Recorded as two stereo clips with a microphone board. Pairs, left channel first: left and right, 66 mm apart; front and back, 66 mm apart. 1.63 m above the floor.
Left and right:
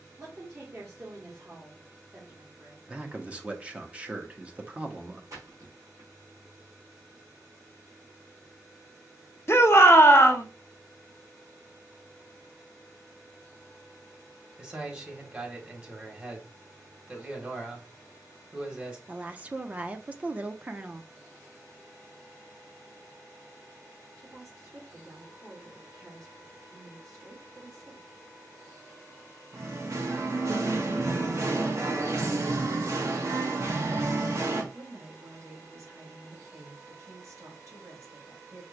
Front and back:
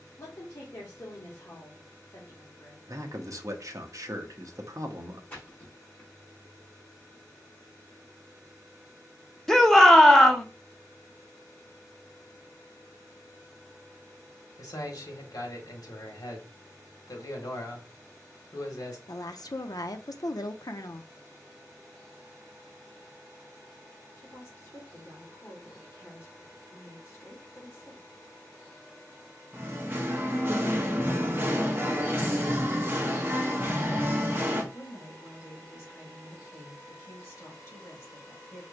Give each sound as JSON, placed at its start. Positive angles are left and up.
{"t": 0.2, "sound": "a woman speaking", "azimuth_deg": -35, "distance_m": 1.9}
{"t": 2.9, "sound": "a man speaking", "azimuth_deg": -155, "distance_m": 0.9}
{"t": 5.3, "sound": "a splash", "azimuth_deg": -65, "distance_m": 3.0}
{"t": 9.5, "sound": "a shout", "azimuth_deg": 80, "distance_m": 0.7}
{"t": 14.6, "sound": "a man speaking", "azimuth_deg": -20, "distance_m": 1.8}
{"t": 19.1, "sound": "a woman speaking", "azimuth_deg": -20, "distance_m": 0.6}
{"t": 24.2, "sound": "a woman speaking", "azimuth_deg": -45, "distance_m": 2.5}
{"t": 29.5, "sound": "singing", "azimuth_deg": -125, "distance_m": 1.0}
{"t": 34.7, "sound": "a woman speaking", "azimuth_deg": -50, "distance_m": 2.0}